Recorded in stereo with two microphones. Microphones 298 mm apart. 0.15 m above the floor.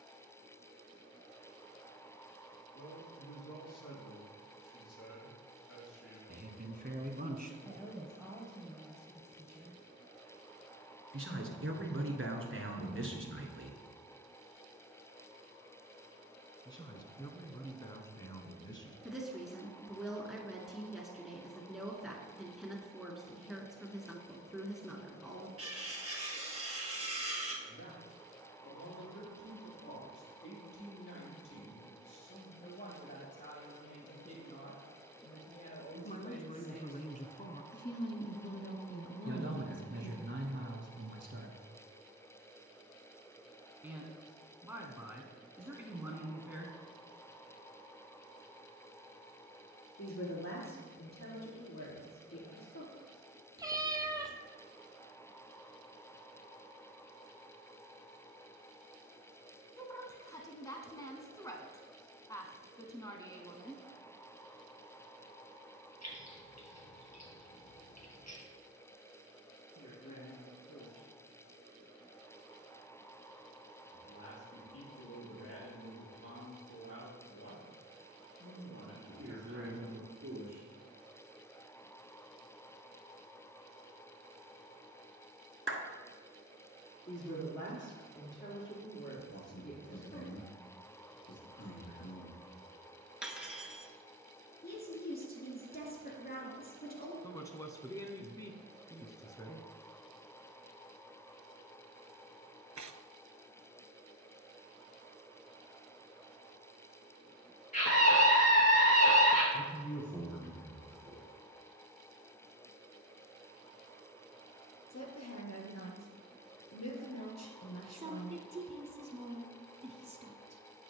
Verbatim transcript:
They've been fairly bunched. Besides, everybody bows down to Missus Knightley. Besides, everybody bows down to Missus For this reason, the will I read to you yesterday is of no effect, and Kenneth Forbes inherits from his uncle, through his mother, all of eighteen nineteen. No wonder that Italian named Ignat. The odometer measured nine miles from my start. And, by the by, is there any money on the fare? These were the last intelligible words he ever spoke. You weren't cutting that man's throat, asked the Thénardier woman. Your grand approach. You ask the people over there and the clowns pour out what? Your grand foolish. These were the last intelligible words he ever spoke. He isn't used to these desperate rallies, which all so much less for the enemy's beat, he used to say. What can you afford? Flip the hand overnight. Remove the milk and mash some fifty paces more, and he stopped.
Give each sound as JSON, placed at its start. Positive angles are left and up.
{"t": 2.8, "sound": "a man speaking", "side_deg": 50, "distance_m": 4.5}
{"t": 6.3, "sound": "a man speaking", "side_deg": -30, "distance_m": 1.2}
{"t": 7.6, "sound": "a woman speaking", "side_deg": 5, "distance_m": 2.0}
{"t": 11.1, "sound": "a man speaking", "side_deg": -45, "distance_m": 1.7}
{"t": 16.6, "sound": "a man speaking", "side_deg": 15, "distance_m": 1.3}
{"t": 19.1, "sound": "a woman speaking", "side_deg": 0, "distance_m": 1.9}
{"t": 25.6, "sound": "cutlery clinking", "side_deg": -50, "distance_m": 2.0}
{"t": 27.6, "sound": "a man speaking", "side_deg": 45, "distance_m": 4.5}
{"t": 32.6, "sound": "a woman speaking", "side_deg": 25, "distance_m": 4.0}
{"t": 36.0, "sound": "a man speaking", "side_deg": 25, "distance_m": 1.2}
{"t": 37.7, "sound": "a woman speaking", "side_deg": 35, "distance_m": 1.4}
{"t": 39.2, "sound": "a man speaking", "side_deg": -40, "distance_m": 1.3}
{"t": 43.8, "sound": "a man speaking", "side_deg": -5, "distance_m": 1.1}
{"t": 50.0, "sound": "a woman speaking", "side_deg": 65, "distance_m": 4.5}
{"t": 53.6, "sound": "a cat meowing", "side_deg": -10, "distance_m": 0.9}
{"t": 59.8, "sound": "a woman speaking", "side_deg": 10, "distance_m": 1.1}
{"t": 66.0, "sound": "keys jangling", "side_deg": 60, "distance_m": 2.5}
{"t": 69.8, "sound": "a man speaking", "side_deg": 65, "distance_m": 3.0}
{"t": 73.9, "sound": "a man speaking", "side_deg": 50, "distance_m": 4.0}
{"t": 79.2, "sound": "a man speaking", "side_deg": -45, "distance_m": 3.5}
{"t": 85.7, "sound": "a clap", "side_deg": -45, "distance_m": 1.7}
{"t": 87.1, "sound": "a woman speaking", "side_deg": 35, "distance_m": 4.0}
{"t": 89.3, "sound": "a man speaking", "side_deg": 55, "distance_m": 3.0}
{"t": 93.2, "sound": "cutlery clinking", "side_deg": -5, "distance_m": 1.4}
{"t": 94.6, "sound": "a woman speaking", "side_deg": 30, "distance_m": 2.5}
{"t": 97.2, "sound": "a woman speaking", "side_deg": 10, "distance_m": 1.1}
{"t": 102.8, "sound": "tearing paper", "side_deg": -70, "distance_m": 0.6}
{"t": 107.7, "sound": "a scream", "side_deg": 25, "distance_m": 3.0}
{"t": 109.5, "sound": "a man speaking", "side_deg": 5, "distance_m": 2.0}
{"t": 114.9, "sound": "a woman speaking", "side_deg": 60, "distance_m": 2.5}
{"t": 117.9, "sound": "a woman speaking", "side_deg": -20, "distance_m": 1.1}